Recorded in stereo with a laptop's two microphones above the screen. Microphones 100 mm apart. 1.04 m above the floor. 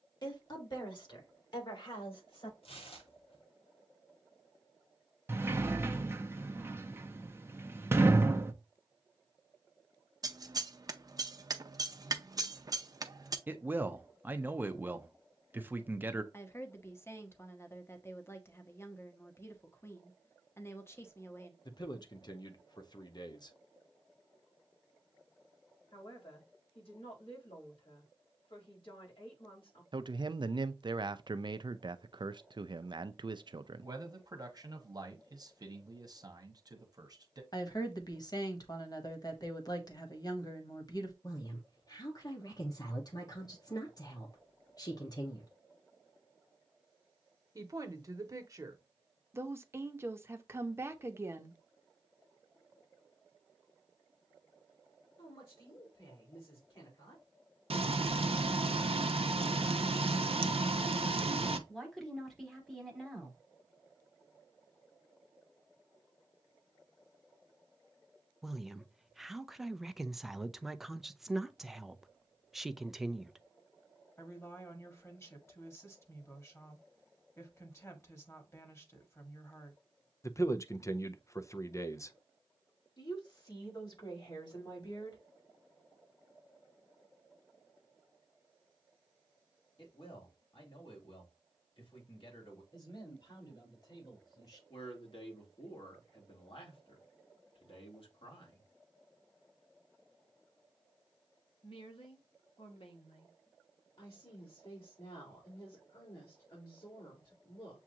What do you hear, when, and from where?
0.2 s a woman speaking: 45° left (ahead or behind), 2 m; by 2.5 s 65° left (ahead or behind), 4.5 m
2.6 s tearing paper: 80° left, 1.4 m
5.3 s a sliding door: 25° right (ahead or behind), 0.8 m
10.2 s scissors: 40° right (ahead or behind), 0.6 m
13.5 s a man speaking: 20° right (ahead or behind), 0.6 m
16.3 s a woman speaking: 25° left (ahead or behind), 1.0 m
21.6 s a man speaking: 45° left (ahead or behind), 0.6 m
25.9 s a man speaking: 65° left (ahead or behind), 3 m
29.9 s a man speaking: 50° right (ahead or behind), 0.5 m
33.8 s a man speaking: 40° right (ahead or behind), 0.9 m
37.5 s a woman speaking: 40° left (ahead or behind), 0.9 m
41.2 s a woman speaking: 40° left (ahead or behind), 0.8 m
47.5 s a woman speaking: 35° right (ahead or behind), 1.2 m
49.3 s a woman speaking: 25° right (ahead or behind), 0.9 m
55.2 s a man speaking: 55° left (ahead or behind), 3.5 m
57.7 s frying: 80° right, 0.6 m
61.7 s a woman speaking: centre (ahead or behind), 1.2 m
68.4 s a woman speaking: centre (ahead or behind), 0.5 m
74.2 s a woman speaking: 30° left (ahead or behind), 1.7 m
80.2 s a man speaking: 30° left (ahead or behind), 0.6 m
83.0 s a woman speaking: 50° left (ahead or behind), 3 m
89.8 s a man speaking: 65° left (ahead or behind), 3 m
92.7 s a man speaking: 50° left (ahead or behind), 4 m
94.7 s a man speaking: 65° left (ahead or behind), 2 m
101.6 s a woman speaking: 70° left (ahead or behind), 1.6 m
104.0 s a woman speaking: 55° left (ahead or behind), 3 m